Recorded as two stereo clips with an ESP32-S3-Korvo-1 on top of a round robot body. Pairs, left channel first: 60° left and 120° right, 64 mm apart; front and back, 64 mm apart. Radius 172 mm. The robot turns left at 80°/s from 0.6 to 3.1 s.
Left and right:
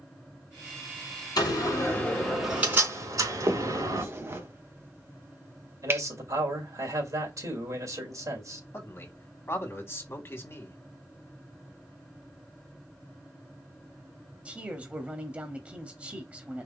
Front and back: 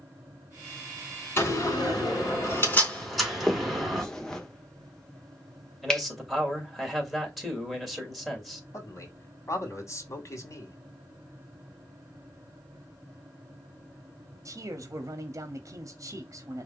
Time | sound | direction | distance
1.4 | a door slam | 50° left | 3 m
3.5 | a finger snap | 80° right | 1.5 m
5.8 | a man speaking | 90° right | 3 m
8.7 | a man speaking | 15° left | 2 m
14.4 | a man speaking | straight behind | 1.1 m